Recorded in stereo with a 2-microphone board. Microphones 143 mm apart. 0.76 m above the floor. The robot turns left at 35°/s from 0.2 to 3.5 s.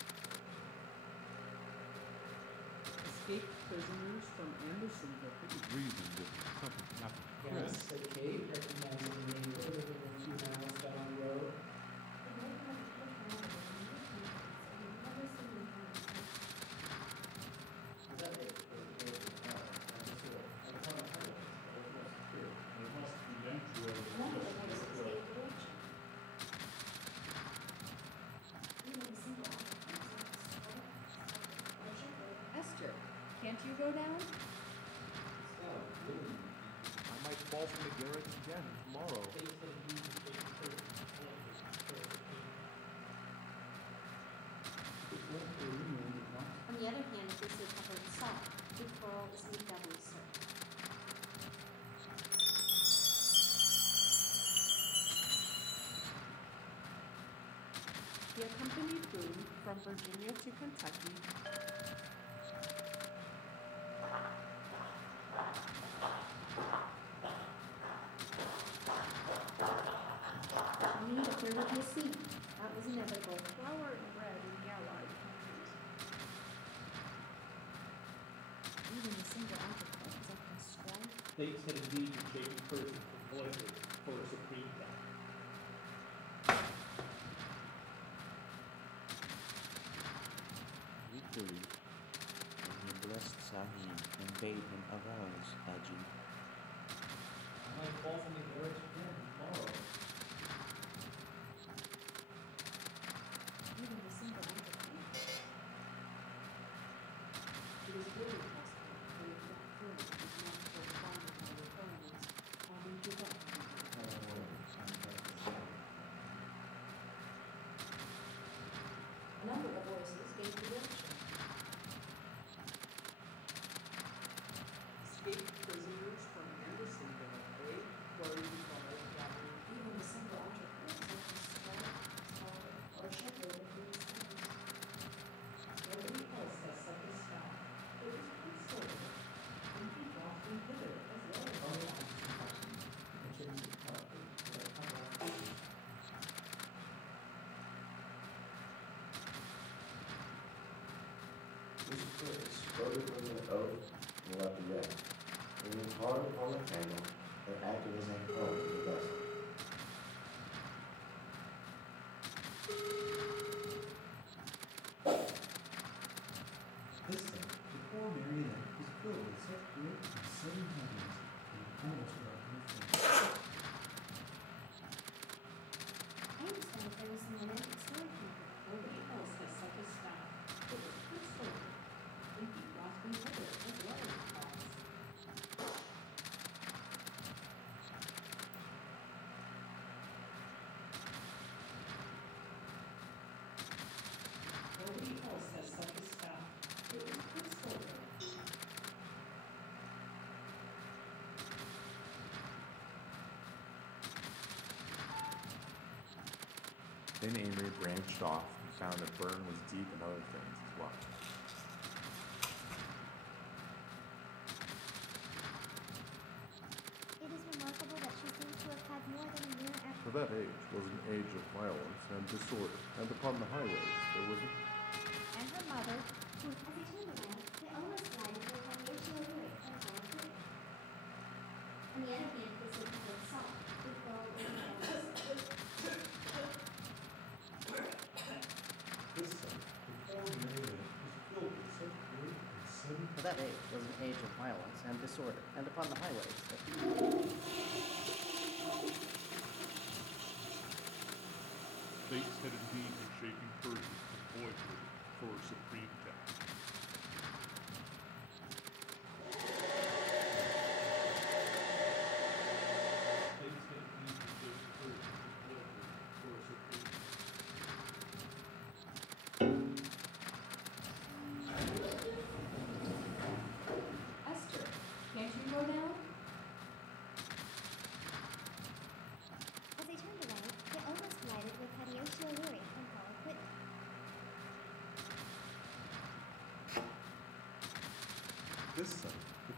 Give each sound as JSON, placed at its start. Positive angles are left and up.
{"t": 3.0, "sound": "a woman speaking", "side_deg": -50, "distance_m": 0.7}
{"t": 5.4, "sound": "a man speaking", "side_deg": -5, "distance_m": 0.6}
{"t": 7.4, "sound": "a woman speaking", "side_deg": -75, "distance_m": 3.5}
{"t": 12.2, "sound": "a woman speaking", "side_deg": 15, "distance_m": 4.0}
{"t": 18.1, "sound": "a man speaking", "side_deg": -70, "distance_m": 6.0}
{"t": 22.7, "sound": "a man speaking", "side_deg": -45, "distance_m": 5.0}
{"t": 24.1, "sound": "a woman speaking", "side_deg": -50, "distance_m": 3.0}
{"t": 28.8, "sound": "a woman speaking", "side_deg": -30, "distance_m": 3.5}
{"t": 32.5, "sound": "a woman speaking", "side_deg": 60, "distance_m": 1.2}
{"t": 35.4, "sound": "a man speaking", "side_deg": -75, "distance_m": 4.0}
{"t": 37.1, "sound": "a man speaking", "side_deg": -20, "distance_m": 0.8}
{"t": 39.3, "sound": "a man speaking", "side_deg": -40, "distance_m": 2.5}
{"t": 45.0, "sound": "a man speaking", "side_deg": -20, "distance_m": 1.8}
{"t": 46.7, "sound": "a woman speaking", "side_deg": 25, "distance_m": 1.7}
{"t": 52.3, "sound": "a chime", "side_deg": 40, "distance_m": 0.7}
{"t": 58.4, "sound": "a woman speaking", "side_deg": 15, "distance_m": 0.8}
{"t": 61.5, "sound": "a clink", "side_deg": 5, "distance_m": 1.5}
{"t": 64.0, "sound": "running footsteps", "side_deg": -30, "distance_m": 4.5}
{"t": 70.9, "sound": "a woman speaking", "side_deg": -30, "distance_m": 1.5}
{"t": 73.6, "sound": "a woman speaking", "side_deg": 0, "distance_m": 1.5}
{"t": 78.9, "sound": "a woman speaking", "side_deg": 40, "distance_m": 0.9}
{"t": 81.4, "sound": "a man speaking", "side_deg": 25, "distance_m": 1.3}
{"t": 86.5, "sound": "a door slam", "side_deg": -5, "distance_m": 1.2}
{"t": 91.1, "sound": "a man speaking", "side_deg": 40, "distance_m": 0.5}
{"t": 97.6, "sound": "a man speaking", "side_deg": -40, "distance_m": 4.0}
{"t": 103.8, "sound": "a woman speaking", "side_deg": 55, "distance_m": 1.1}
{"t": 105.1, "sound": "a buzzer", "side_deg": -30, "distance_m": 1.0}
{"t": 107.9, "sound": "a woman speaking", "side_deg": -55, "distance_m": 1.5}
{"t": 113.9, "sound": "a man speaking", "side_deg": -55, "distance_m": 5.0}
{"t": 115.4, "sound": "a thud", "side_deg": 40, "distance_m": 1.0}
{"t": 119.4, "sound": "a woman speaking", "side_deg": -35, "distance_m": 2.0}
{"t": 125.0, "sound": "a woman speaking", "side_deg": 25, "distance_m": 2.5}
{"t": 129.7, "sound": "a woman speaking", "side_deg": -55, "distance_m": 4.5}
{"t": 135.8, "sound": "a woman speaking", "side_deg": -45, "distance_m": 2.5}
{"t": 141.6, "sound": "a man speaking", "side_deg": -50, "distance_m": 5.0}
{"t": 145.2, "sound": "a snare drum", "side_deg": 15, "distance_m": 1.1}
{"t": 151.9, "sound": "a man speaking", "side_deg": -25, "distance_m": 3.0}
{"t": 158.3, "sound": "a phone ringing", "side_deg": 30, "distance_m": 2.0}
{"t": 165.1, "sound": "a whoosh", "side_deg": -40, "distance_m": 1.0}
{"t": 166.9, "sound": "a man speaking", "side_deg": 30, "distance_m": 3.5}
{"t": 172.9, "sound": "a zipper", "side_deg": 45, "distance_m": 0.9}
{"t": 176.4, "sound": "a woman speaking", "side_deg": -65, "distance_m": 1.8}
{"t": 178.7, "sound": "a woman speaking", "side_deg": -35, "distance_m": 2.5}
{"t": 185.6, "sound": "a gunshot", "side_deg": 25, "distance_m": 0.5}
{"t": 188.5, "sound": "a ringtone", "side_deg": 30, "distance_m": 1.5}
{"t": 194.8, "sound": "a woman speaking", "side_deg": -65, "distance_m": 5.0}
{"t": 198.2, "sound": "a cowbell", "side_deg": -55, "distance_m": 5.5}
{"t": 205.1, "sound": "a piano", "side_deg": -50, "distance_m": 4.5}
{"t": 207.2, "sound": "a man speaking", "side_deg": -20, "distance_m": 0.6}
{"t": 211.0, "sound": "sawing", "side_deg": 0, "distance_m": 1.2}
{"t": 217.2, "sound": "a woman speaking", "side_deg": 5, "distance_m": 0.8}
{"t": 220.1, "sound": "a man speaking", "side_deg": 15, "distance_m": 0.6}
{"t": 223.5, "sound": "a trumpet", "side_deg": -70, "distance_m": 4.0}
{"t": 225.3, "sound": "a woman speaking", "side_deg": -15, "distance_m": 0.8}
{"t": 226.7, "sound": "a woman speaking", "side_deg": 5, "distance_m": 2.5}
{"t": 231.9, "sound": "a woman speaking", "side_deg": -60, "distance_m": 1.9}
{"t": 234.4, "sound": "a cough", "side_deg": -40, "distance_m": 2.5}
{"t": 239.0, "sound": "a man speaking", "side_deg": -45, "distance_m": 3.0}
{"t": 243.2, "sound": "a man speaking", "side_deg": 0, "distance_m": 0.9}
{"t": 246.7, "sound": "a toilet flushing", "side_deg": -50, "distance_m": 0.5}
{"t": 252.1, "sound": "a man speaking", "side_deg": -5, "distance_m": 0.6}
{"t": 258.9, "sound": "a hair dryer", "side_deg": -75, "distance_m": 7.0}
{"t": 263.4, "sound": "a man speaking", "side_deg": -30, "distance_m": 4.5}
{"t": 269.4, "sound": "a piano", "side_deg": -55, "distance_m": 0.5}
{"t": 270.9, "sound": "a sliding door", "side_deg": 35, "distance_m": 1.7}
{"t": 274.2, "sound": "a woman speaking", "side_deg": 35, "distance_m": 2.0}
{"t": 279.8, "sound": "a woman speaking", "side_deg": 60, "distance_m": 0.9}
{"t": 286.7, "sound": "a thud", "side_deg": -85, "distance_m": 0.6}
{"t": 288.6, "sound": "a man speaking", "side_deg": -20, "distance_m": 0.9}